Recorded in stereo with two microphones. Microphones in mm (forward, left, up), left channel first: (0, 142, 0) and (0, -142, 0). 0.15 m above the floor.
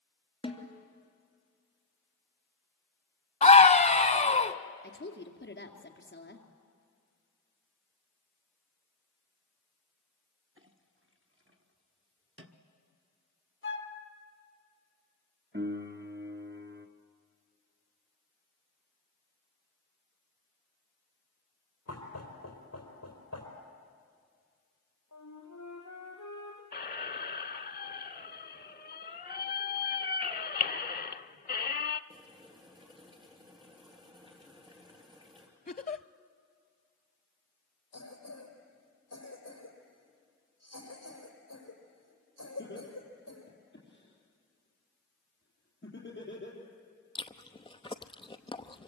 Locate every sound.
0.4 s a snare drum: 20° left (ahead or behind), 2.5 m
3.4 s a scream: 25° left (ahead or behind), 1.1 m
4.8 s a woman speaking: 40° left (ahead or behind), 2.5 m
10.6 s a clink: 50° right (ahead or behind), 1.4 m
13.6 s a flute: 45° left (ahead or behind), 1.7 m
15.5 s a piano: 40° right (ahead or behind), 1.5 m
21.9 s knocking: 60° left (ahead or behind), 4 m
25.1 s a flute: 85° left, 4.5 m
26.7 s a squeak: 35° left (ahead or behind), 0.5 m
32.1 s boiling: 15° right (ahead or behind), 3.5 m
35.7 s a giggle: 30° left (ahead or behind), 0.6 m
37.9 s a cough: 60° left (ahead or behind), 5.5 m
42.6 s laughter: 40° left (ahead or behind), 4 m
47.1 s chewing: 20° left (ahead or behind), 0.8 m